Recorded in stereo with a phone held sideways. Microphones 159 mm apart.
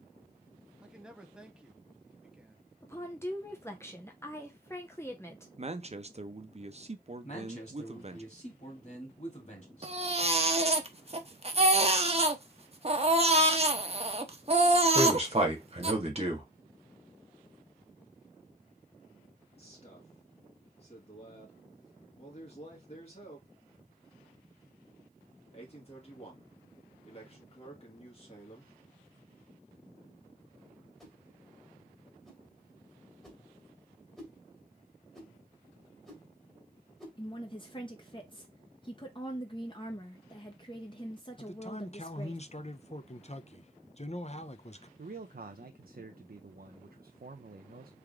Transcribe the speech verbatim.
I can never thank you, he began. Upon due reflection, I frankly admit... Manchester would be a seaport Manchester then with a vengeance. Manchester would be a seaport then with a vengeance. Sailors fight. I know they do. Stuff, said the lad. Well, there's life, there's hope. eighteen thirty-one. Election clerk in New Salem. In one of his frantic fits, he put on the green armor that had created him such a world of disgrace. At the time Calhoun started for Kentucky, General Halleck was... The real cause I consider to be the one which was formerly most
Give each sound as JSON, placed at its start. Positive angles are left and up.
{"t": 0.8, "sound": "a man speaking", "side_deg": -5, "distance_m": 0.8}
{"t": 2.8, "sound": "a woman speaking", "side_deg": 15, "distance_m": 0.7}
{"t": 5.6, "sound": "a man speaking", "side_deg": -40, "distance_m": 0.6}
{"t": 7.2, "sound": "a man speaking", "side_deg": 45, "distance_m": 2.5}
{"t": 9.8, "sound": "a baby crying", "side_deg": -40, "distance_m": 0.7}
{"t": 14.9, "sound": "a man speaking", "side_deg": -40, "distance_m": 1.7}
{"t": 19.6, "sound": "a man speaking", "side_deg": 40, "distance_m": 1.9}
{"t": 25.5, "sound": "a man speaking", "side_deg": 40, "distance_m": 1.9}
{"t": 31.0, "sound": "a whoosh", "side_deg": 0, "distance_m": 2.0}
{"t": 37.2, "sound": "a woman speaking", "side_deg": 30, "distance_m": 0.7}
{"t": 41.4, "sound": "a man speaking", "side_deg": 45, "distance_m": 0.5}
{"t": 45.0, "sound": "a man speaking", "side_deg": -65, "distance_m": 0.5}